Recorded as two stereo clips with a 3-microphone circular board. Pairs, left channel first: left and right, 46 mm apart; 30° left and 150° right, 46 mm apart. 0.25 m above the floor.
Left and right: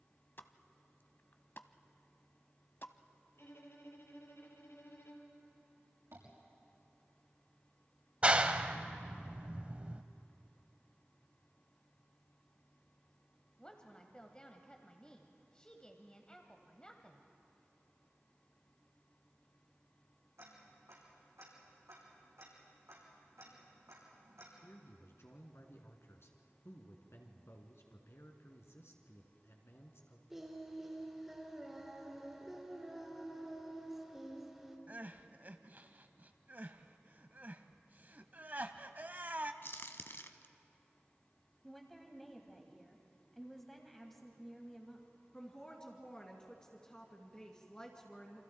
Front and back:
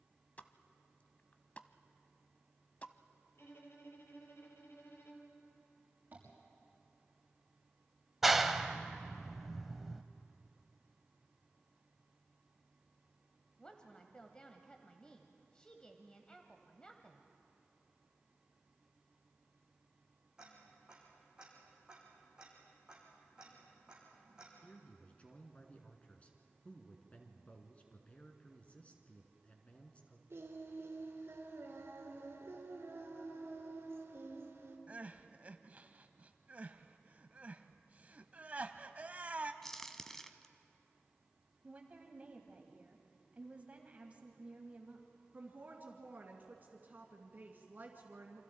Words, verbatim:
Once when I fell down and cut my knee, she gave me an apple for nothing. Here he was joined by the archers, who with bent bows prepared to resist the advance of... Be the roses. He went there in May of that year, and was then absent nearly a month. From horn to horn and twixt the top and base, lights were in the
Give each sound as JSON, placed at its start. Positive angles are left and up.
{"t": 0.4, "sound": "a pop", "azimuth_deg": 75, "distance_m": 0.7}
{"t": 3.4, "sound": "a violin", "azimuth_deg": 65, "distance_m": 3.0}
{"t": 6.1, "sound": "tapping", "azimuth_deg": -95, "distance_m": 6.5}
{"t": 8.2, "sound": "a clap", "azimuth_deg": -70, "distance_m": 0.8}
{"t": 13.6, "sound": "a woman speaking", "azimuth_deg": 65, "distance_m": 1.2}
{"t": 20.4, "sound": "ticking", "azimuth_deg": -75, "distance_m": 5.0}
{"t": 24.6, "sound": "a man speaking", "azimuth_deg": 90, "distance_m": 2.5}
{"t": 30.3, "sound": "singing", "azimuth_deg": -170, "distance_m": 2.5}
{"t": 34.9, "sound": "crying", "azimuth_deg": -110, "distance_m": 0.8}
{"t": 39.6, "sound": "a crack", "azimuth_deg": 110, "distance_m": 0.8}
{"t": 41.6, "sound": "a woman speaking", "azimuth_deg": 175, "distance_m": 1.8}
{"t": 45.3, "sound": "a woman speaking", "azimuth_deg": 160, "distance_m": 2.5}